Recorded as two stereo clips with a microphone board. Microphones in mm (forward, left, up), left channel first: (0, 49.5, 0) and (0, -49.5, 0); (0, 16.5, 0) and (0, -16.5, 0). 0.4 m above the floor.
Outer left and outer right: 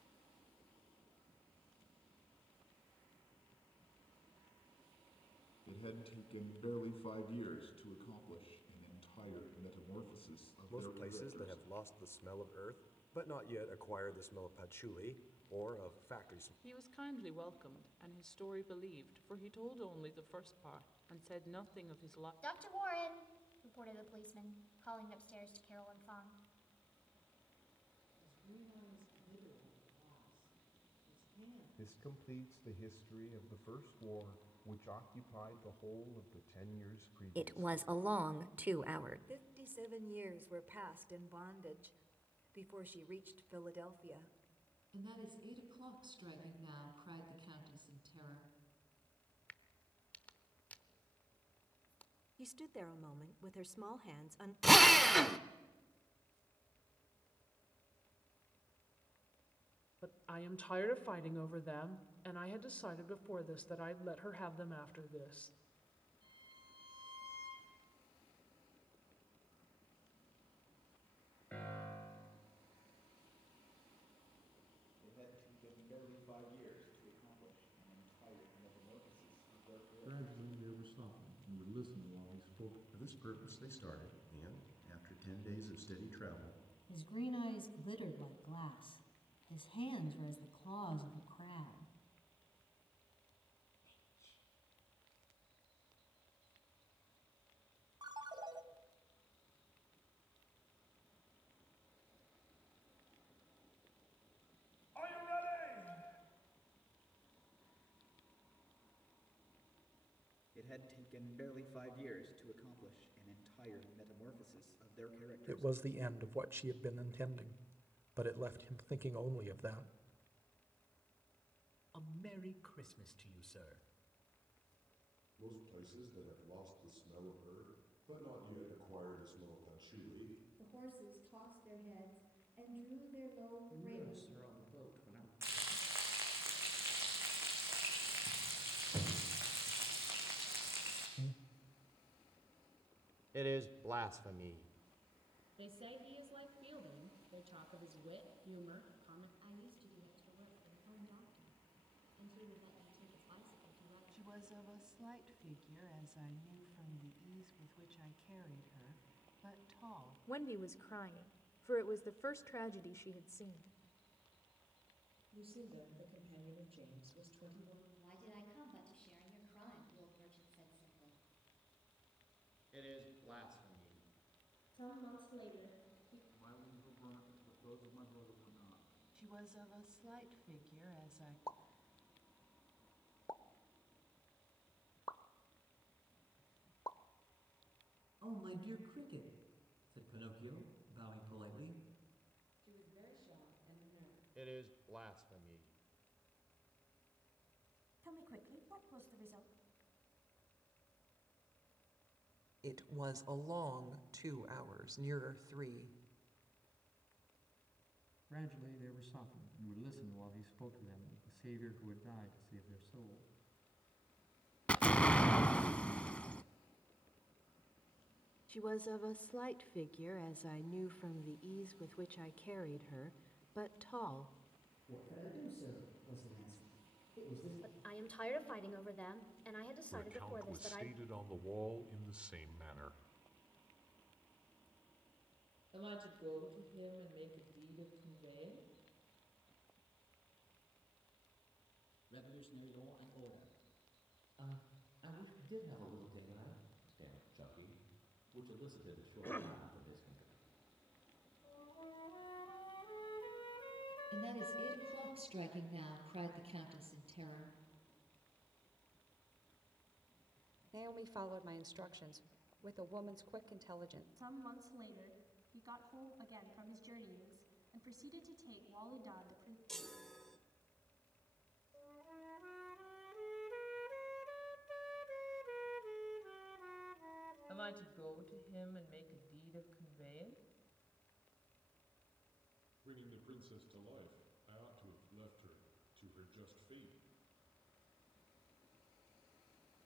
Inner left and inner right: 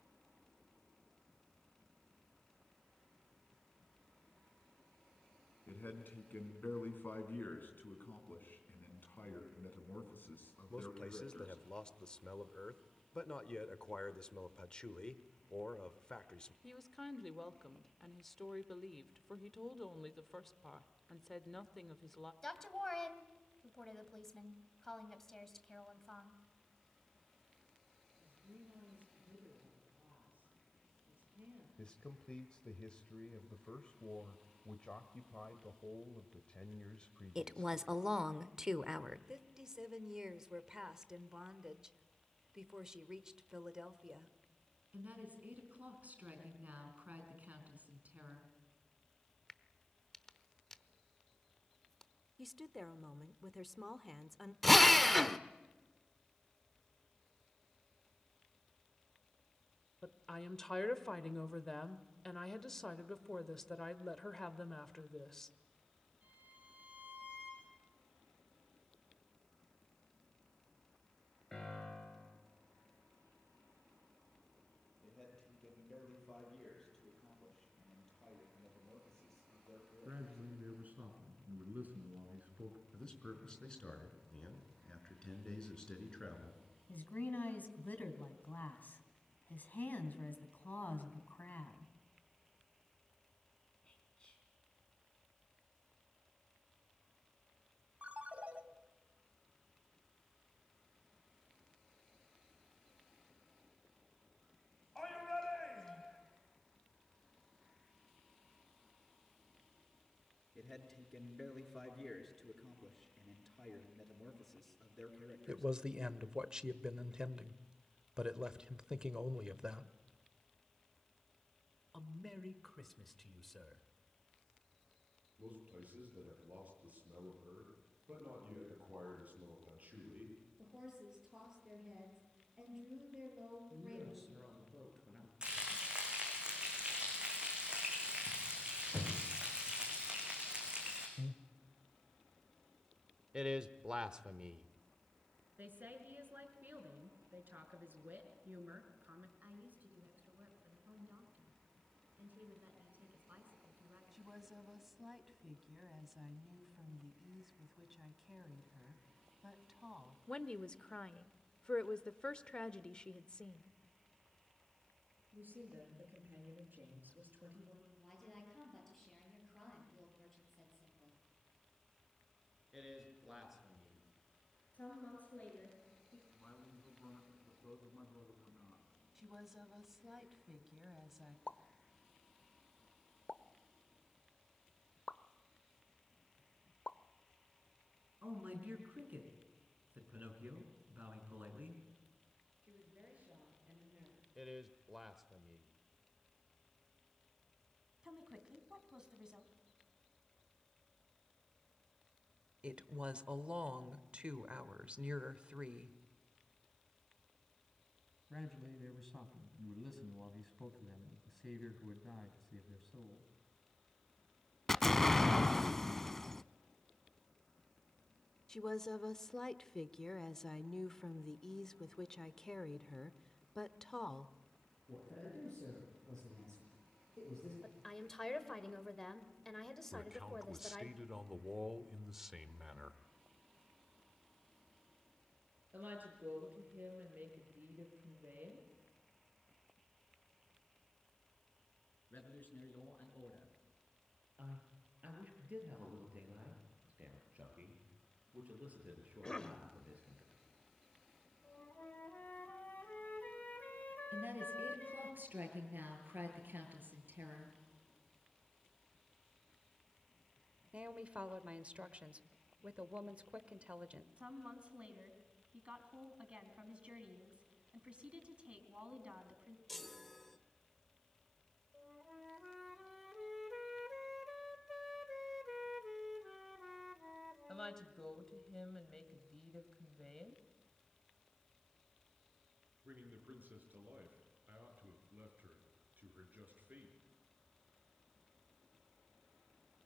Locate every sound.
5.7 s a man speaking: 75° left (ahead or behind), 4.5 m
10.7 s a man speaking: 25° left (ahead or behind), 1.2 m
16.6 s a woman speaking: 5° left (ahead or behind), 1.2 m
22.4 s a woman speaking: 10° left (ahead or behind), 2 m
28.2 s a woman speaking: 55° right (ahead or behind), 9 m
31.8 s a man speaking: 30° left (ahead or behind), 1.3 m
37.4 s a woman speaking: 15° right (ahead or behind), 0.9 m
39.3 s a woman speaking: 20° right (ahead or behind), 1.2 m
44.9 s a woman speaking: 55° right (ahead or behind), 4.5 m
49.5 s a crack: 15° left (ahead or behind), 0.9 m
52.4 s a woman speaking: centre (ahead or behind), 0.8 m
54.6 s a drill: centre (ahead or behind), 0.9 m
60.0 s a woman speaking: 15° left (ahead or behind), 1.3 m
66.2 s a violin: 45° right (ahead or behind), 9 m
71.5 s a piano: 15° left (ahead or behind), 6.5 m
75.0 s a man speaking: 15° left (ahead or behind), 10 m
80.0 s a man speaking: 55° right (ahead or behind), 4 m
82.9 s a man speaking: 25° left (ahead or behind), 4.5 m
86.9 s a woman speaking: 65° left (ahead or behind), 3 m
93.8 s whispering: 30° left (ahead or behind), 5 m
98.0 s a ringtone: 50° right (ahead or behind), 1.9 m
105.0 s a shout: 15° left (ahead or behind), 3 m
110.5 s a man speaking: 10° left (ahead or behind), 5 m
115.5 s a man speaking: 25° right (ahead or behind), 1.1 m
121.9 s a man speaking: 5° left (ahead or behind), 1.5 m
125.4 s a man speaking: 50° right (ahead or behind), 10 m
130.6 s a woman speaking: 20° right (ahead or behind), 9 m
133.7 s a woman speaking: centre (ahead or behind), 6 m
135.4 s frying: 30° right (ahead or behind), 6 m
141.2 s breathing: 50° left (ahead or behind), 0.9 m
143.3 s a man speaking: 30° right (ahead or behind), 0.8 m
145.6 s a woman speaking: 75° right (ahead or behind), 4 m
149.4 s a woman speaking: 65° right (ahead or behind), 5 m
154.1 s a woman speaking: 5° right (ahead or behind), 2 m
160.3 s a woman speaking: 30° left (ahead or behind), 0.9 m
165.3 s a woman speaking: 70° right (ahead or behind), 9 m
168.0 s a woman speaking: 10° left (ahead or behind), 10 m
172.7 s a man speaking: 10° right (ahead or behind), 7 m
174.7 s a woman speaking: 50° left (ahead or behind), 8.5 m
176.3 s a man speaking: 30° left (ahead or behind), 4 m
179.2 s a woman speaking: 10° right (ahead or behind), 2 m
181.5 s a pop: 40° left (ahead or behind), 0.7 m
188.2 s a man speaking: 55° right (ahead or behind), 5 m
192.6 s a woman speaking: 45° right (ahead or behind), 9 m
194.3 s a man speaking: 10° right (ahead or behind), 1.0 m
198.0 s a woman speaking: 25° right (ahead or behind), 2.5 m
202.6 s a woman speaking: 40° right (ahead or behind), 1.2 m
208.3 s a man speaking: centre (ahead or behind), 2.5 m
214.7 s an explosion: 15° left (ahead or behind), 0.6 m
218.5 s a woman speaking: 15° left (ahead or behind), 0.7 m
224.9 s a man speaking: 25° left (ahead or behind), 9.5 m
227.6 s a woman speaking: 15° left (ahead or behind), 1.8 m
229.9 s a man speaking: 10° right (ahead or behind), 1.1 m
235.7 s a woman speaking: 60° right (ahead or behind), 7 m
242.1 s a man speaking: 65° left (ahead or behind), 5.5 m
244.4 s a man speaking: 50° right (ahead or behind), 7 m
249.2 s a cough: 25° left (ahead or behind), 1.4 m
251.4 s a flute: 60° left (ahead or behind), 2.5 m
254.1 s a woman speaking: 80° right, 6 m
260.7 s a woman speaking: 45° right (ahead or behind), 1.1 m
264.2 s a woman speaking: 40° right (ahead or behind), 4 m
269.7 s a chime: 5° left (ahead or behind), 1.4 m
271.7 s a flute: 5° right (ahead or behind), 1.0 m
277.5 s a woman speaking: 15° left (ahead or behind), 1.7 m
282.8 s a man speaking: 65° right (ahead or behind), 6 m